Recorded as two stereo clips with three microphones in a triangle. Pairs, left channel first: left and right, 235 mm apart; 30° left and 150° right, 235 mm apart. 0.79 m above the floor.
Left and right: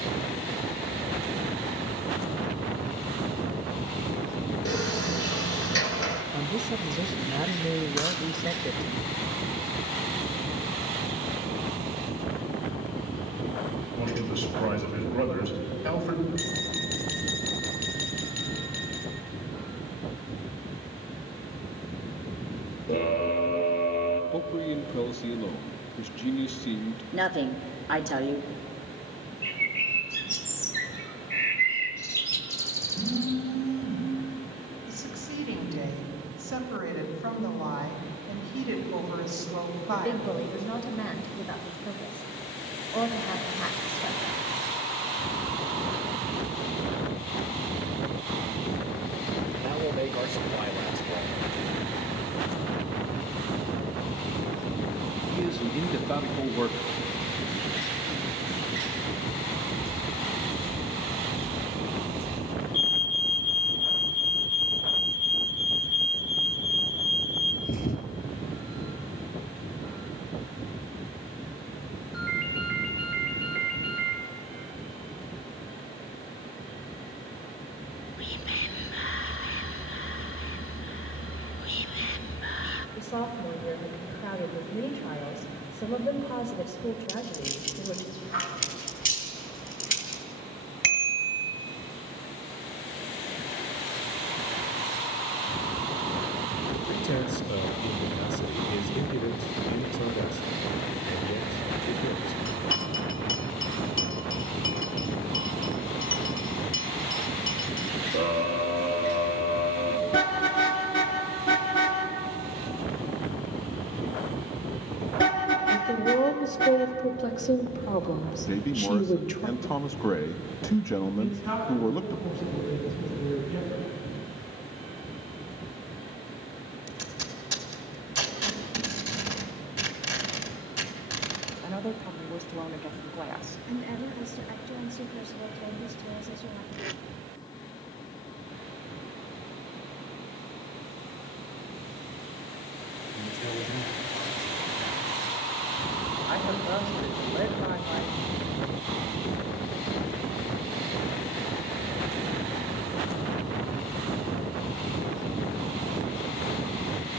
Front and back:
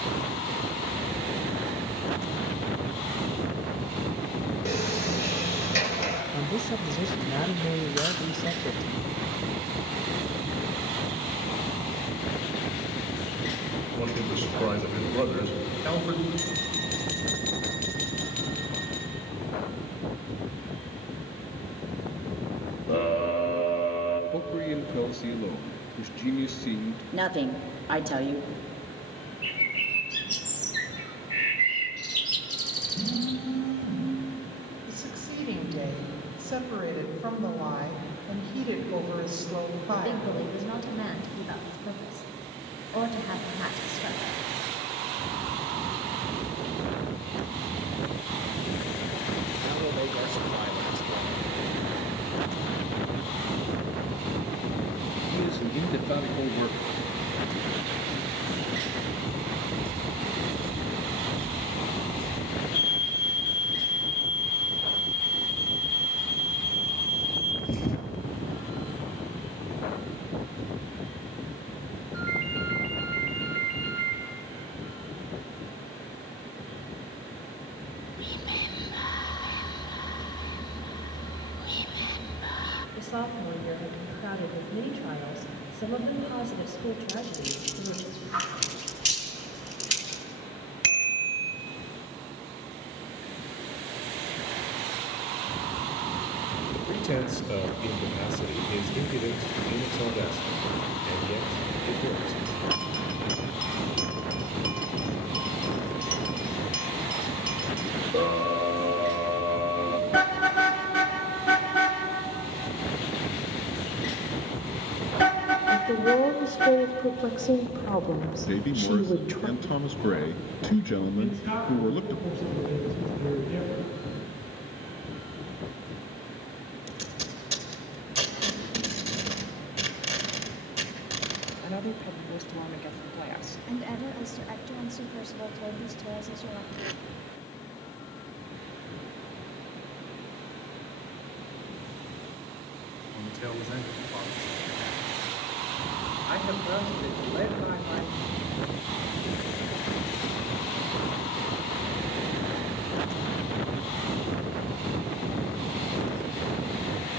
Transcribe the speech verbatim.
Ambush ambush man-made reset. Much to the surprise of his brothers, Alfred. Opry and Kelsey alone. Whose genius seemed... Nothing, I tell you. The succeeding day, separated from the lie and heated over a slow fire. Big was not a man to give up his purpose, or to have the hat swept up. That will make our supply last longer. He is an indefatigable worker. The sophomore year had been crowded with many trials, some of them positive school tragedies to which the pretense of incapacity is impudent in its audacity, and yet it worked. The world was full of perplexing problems. J B Morrison and Thomas Gray, two gentlemen who were looked upon. Another puppy was thrown against the glass. And ever as Sir Ector and Sir Percival told these tales as your lucky. When the tale was ended, the father shook his head. I have thus been led by my...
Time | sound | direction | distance
4.7 | a sliding door | 75° left | 3 m
6.3 | a man speaking | 30° right | 0.7 m
8.0 | chewing | 15° left | 3 m
14.0 | a man speaking | 70° right | 4 m
16.4 | tapping | 100° right | 7 m
22.9 | a scream | 40° left | 1.8 m
24.3 | a man speaking | 40° left | 0.8 m
27.1 | a woman speaking | 85° right | 1.6 m
29.4 | a bird | 10° left | 2 m
32.9 | a phone buzzing | 10° left | 8 m
34.9 | a woman speaking | 80° right | 3 m
39.9 | a woman speaking | 5° left | 3 m
49.6 | a man speaking | 130° right | 1.1 m
55.3 | a man speaking | 5° right | 1.3 m
59.8 | dripping | 25° right | 9 m
62.7 | a fire alarm | 50° left | 3.5 m
67.6 | a thud | 55° left | 1.0 m
72.1 | a ringtone | straight ahead | 8 m
77.8 | whispering | 100° left | 0.7 m
83.0 | a woman speaking | 10° left | 3 m
87.1 | a rattle | 35° left | 3 m
90.8 | a bicycle bell | 120° right | 2.5 m
96.7 | a man speaking | 80° left | 3 m
102.5 | a bell | 125° left | 0.7 m
108.1 | a scream | 75° right | 2.5 m
110.1 | a car horn | 20° left | 4 m
115.7 | a woman speaking | 40° left | 1.4 m
118.5 | a man speaking | 15° left | 0.6 m
121.2 | a man speaking | 15° right | 9 m
126.9 | tape being pulled | 85° right | 2 m
131.6 | a woman speaking | 10° right | 1.1 m
133.7 | a woman speaking | 60° right | 1.6 m
136.7 | tape being pulled | 125° right | 0.8 m
143.1 | a man speaking | 35° left | 2.5 m
146.3 | a man speaking | 115° right | 1.8 m